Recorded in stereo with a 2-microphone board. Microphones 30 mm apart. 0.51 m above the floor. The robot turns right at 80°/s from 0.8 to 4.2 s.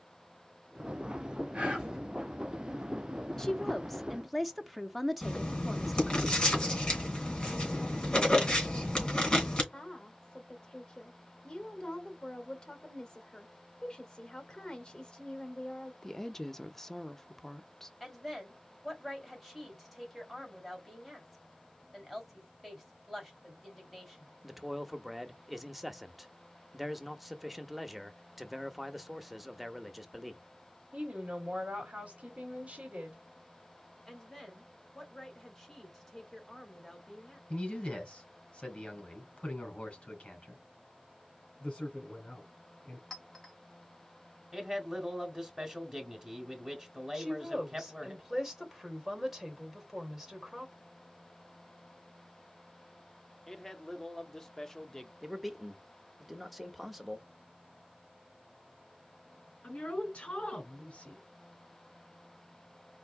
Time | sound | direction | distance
1.5 | whispering | 45° right | 3 m
3.4 | a woman speaking | 15° left (ahead or behind) | 0.7 m
5.2 | writing | 30° left (ahead or behind) | 2.5 m
9.7 | a woman speaking | 30° left (ahead or behind) | 1.5 m
16.0 | a woman speaking | 10° left (ahead or behind) | 0.6 m
18.0 | a woman speaking | centre (ahead or behind) | 2.5 m
24.4 | a man speaking | 5° right (ahead or behind) | 0.8 m
30.9 | a woman speaking | 45° right (ahead or behind) | 2 m
34.1 | a woman speaking | 15° left (ahead or behind) | 3 m
37.5 | a man speaking | 40° left (ahead or behind) | 2.5 m
41.6 | a man speaking | 40° left (ahead or behind) | 2.5 m
43.1 | a clink | 5° left (ahead or behind) | 2 m
44.5 | a man speaking | 20° right (ahead or behind) | 1.6 m
47.1 | a woman speaking | 10° right (ahead or behind) | 2.5 m
53.5 | a man speaking | 15° left (ahead or behind) | 0.9 m
55.2 | a man speaking | 5° right (ahead or behind) | 0.9 m
59.6 | a woman speaking | 45° left (ahead or behind) | 2 m